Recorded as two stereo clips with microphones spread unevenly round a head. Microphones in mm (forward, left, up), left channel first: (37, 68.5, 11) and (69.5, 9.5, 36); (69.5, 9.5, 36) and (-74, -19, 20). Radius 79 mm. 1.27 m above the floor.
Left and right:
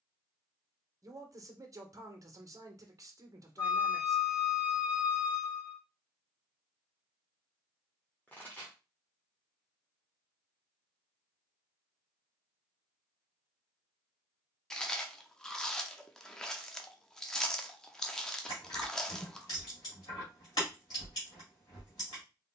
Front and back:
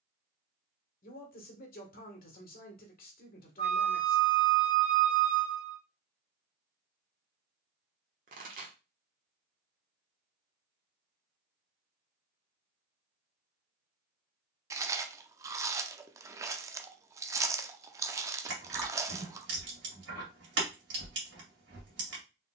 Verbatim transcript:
You want to submit your tongue to some scientific student of dynamics.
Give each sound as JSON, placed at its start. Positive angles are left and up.
{"t": 1.0, "sound": "a man speaking", "azimuth_deg": -20, "distance_m": 1.5}
{"t": 3.6, "sound": "a flute", "azimuth_deg": 65, "distance_m": 1.9}
{"t": 8.3, "sound": "a pop", "azimuth_deg": -145, "distance_m": 1.1}
{"t": 14.7, "sound": "chewing", "azimuth_deg": 150, "distance_m": 0.6}
{"t": 18.5, "sound": "crushing", "azimuth_deg": 180, "distance_m": 2.0}